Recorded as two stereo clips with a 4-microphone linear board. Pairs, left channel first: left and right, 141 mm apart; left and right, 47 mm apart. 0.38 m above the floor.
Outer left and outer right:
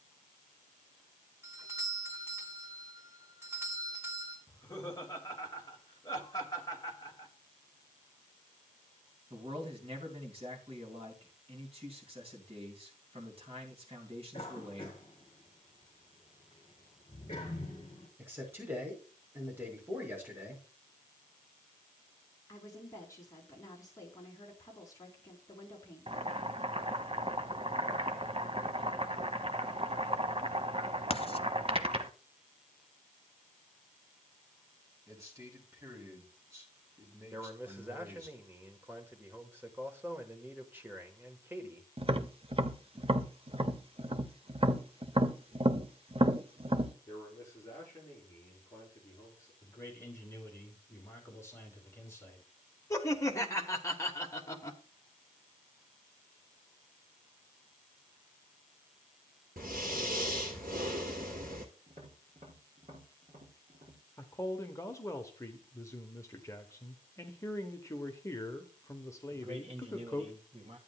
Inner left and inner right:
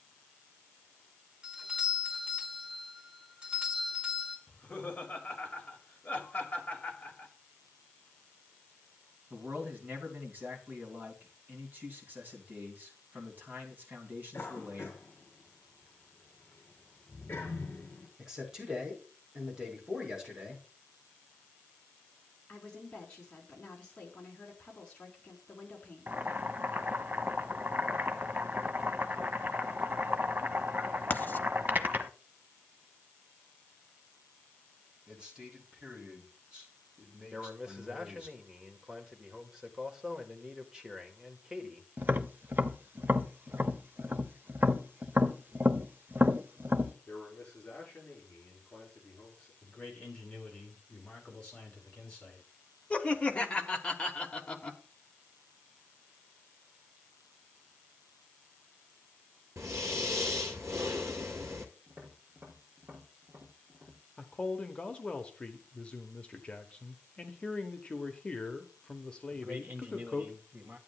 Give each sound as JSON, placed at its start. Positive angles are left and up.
{"t": 1.4, "sound": "a doorbell", "side_deg": -20, "distance_m": 1.6}
{"t": 4.5, "sound": "laughter", "side_deg": 25, "distance_m": 1.9}
{"t": 9.3, "sound": "a man speaking", "side_deg": -40, "distance_m": 3.0}
{"t": 14.3, "sound": "a cough", "side_deg": 40, "distance_m": 2.5}
{"t": 18.2, "sound": "a man speaking", "side_deg": -15, "distance_m": 5.5}
{"t": 22.5, "sound": "a woman speaking", "side_deg": 25, "distance_m": 4.5}
{"t": 26.1, "sound": "boiling", "side_deg": -40, "distance_m": 0.8}
{"t": 31.1, "sound": "writing", "side_deg": 40, "distance_m": 0.6}
{"t": 35.1, "sound": "a man speaking", "side_deg": -20, "distance_m": 3.0}
{"t": 37.3, "sound": "a man speaking", "side_deg": -15, "distance_m": 1.4}
{"t": 42.0, "sound": "tapping", "side_deg": -40, "distance_m": 0.7}
{"t": 47.1, "sound": "a man speaking", "side_deg": 20, "distance_m": 6.0}
{"t": 49.6, "sound": "a man speaking", "side_deg": 20, "distance_m": 5.5}
{"t": 52.9, "sound": "laughter", "side_deg": 20, "distance_m": 1.3}
{"t": 59.6, "sound": "breathing", "side_deg": -80, "distance_m": 2.0}
{"t": 61.9, "sound": "tapping", "side_deg": -45, "distance_m": 4.0}
{"t": 64.2, "sound": "a man speaking", "side_deg": 20, "distance_m": 1.1}
{"t": 69.3, "sound": "a man speaking", "side_deg": -45, "distance_m": 1.6}